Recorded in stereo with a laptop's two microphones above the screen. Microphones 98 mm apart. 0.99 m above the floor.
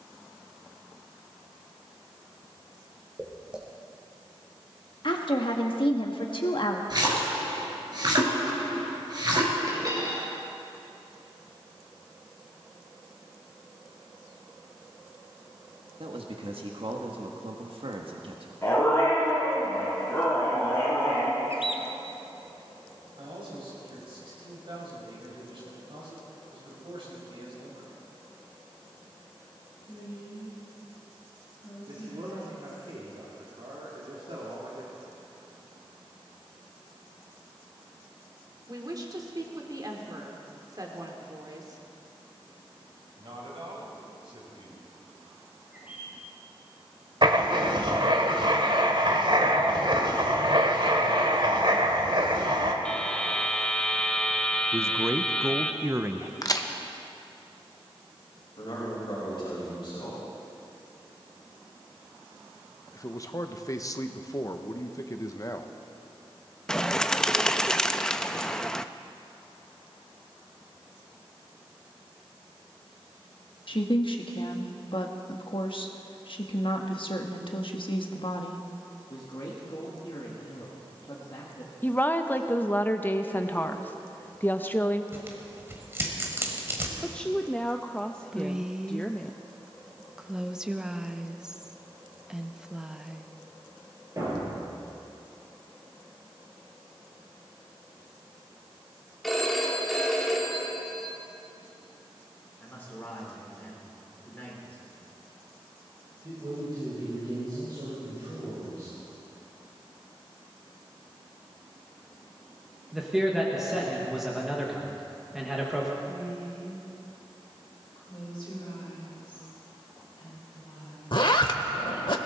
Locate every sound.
3.2 s footsteps: 10° right (ahead or behind), 3.5 m
5.0 s a woman speaking: 60° left (ahead or behind), 1.3 m
6.9 s a splash: 45° right (ahead or behind), 3.5 m
9.7 s a dropped coin: 40° right (ahead or behind), 6 m
16.0 s a man speaking: 65° right (ahead or behind), 1.4 m
18.6 s a dog barking: 25° left (ahead or behind), 5.5 m
21.5 s a bird: 65° left (ahead or behind), 0.8 m
23.2 s a man speaking: 60° right (ahead or behind), 5.5 m
29.8 s a woman speaking: 45° left (ahead or behind), 7.5 m
31.9 s a man speaking: 60° right (ahead or behind), 2 m
38.7 s a woman speaking: 40° right (ahead or behind), 2.5 m
43.2 s a man speaking: 60° right (ahead or behind), 5 m
45.7 s a bird: 15° right (ahead or behind), 5.5 m
47.2 s writing: 55° right (ahead or behind), 1.4 m
52.9 s a buzzer: 10° left (ahead or behind), 1.0 m
54.7 s a man speaking: 25° right (ahead or behind), 0.7 m
56.4 s a crack: 40° left (ahead or behind), 0.7 m
58.6 s a man speaking: 55° left (ahead or behind), 5 m
63.0 s a man speaking: 35° left (ahead or behind), 0.8 m
66.7 s a bird: 5° left (ahead or behind), 0.5 m
73.7 s a woman speaking: 60° left (ahead or behind), 1.4 m
79.1 s a man speaking: 40° left (ahead or behind), 1.8 m
81.8 s a woman speaking: 20° left (ahead or behind), 0.9 m
85.1 s tearing paper: 25° right (ahead or behind), 1.6 m
87.0 s a woman speaking: 10° left (ahead or behind), 0.6 m
88.3 s a woman speaking: 5° right (ahead or behind), 1.0 m
94.2 s a thud: 35° right (ahead or behind), 4.5 m
99.2 s a phone ringing: centre (ahead or behind), 1.6 m
102.6 s a man speaking: 20° left (ahead or behind), 4 m
106.2 s a man speaking: 50° right (ahead or behind), 4.5 m
112.9 s a man speaking: 5° right (ahead or behind), 1.3 m
116.0 s a woman speaking: 55° left (ahead or behind), 5 m
121.1 s a zipper: 55° left (ahead or behind), 1.0 m